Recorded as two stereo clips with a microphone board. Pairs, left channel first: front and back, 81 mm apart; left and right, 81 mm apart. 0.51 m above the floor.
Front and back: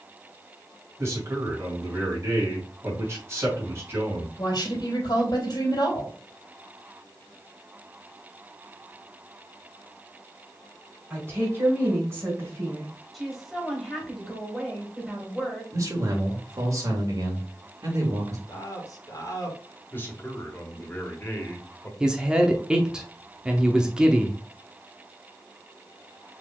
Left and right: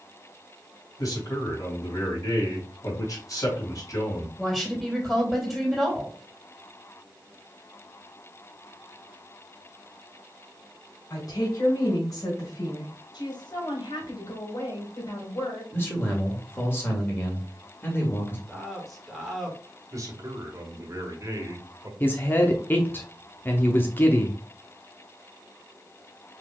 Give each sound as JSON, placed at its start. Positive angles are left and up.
{"t": 1.0, "sound": "a man speaking", "azimuth_deg": 130, "distance_m": 2.5}
{"t": 4.4, "sound": "a woman speaking", "azimuth_deg": -5, "distance_m": 2.5}
{"t": 11.1, "sound": "a woman speaking", "azimuth_deg": 125, "distance_m": 2.0}
{"t": 13.1, "sound": "a woman speaking", "azimuth_deg": 90, "distance_m": 2.5}
{"t": 15.7, "sound": "a man speaking", "azimuth_deg": 145, "distance_m": 2.0}
{"t": 18.5, "sound": "a man speaking", "azimuth_deg": 0, "distance_m": 1.8}
{"t": 19.9, "sound": "a man speaking", "azimuth_deg": -55, "distance_m": 1.6}
{"t": 22.0, "sound": "a man speaking", "azimuth_deg": 115, "distance_m": 0.7}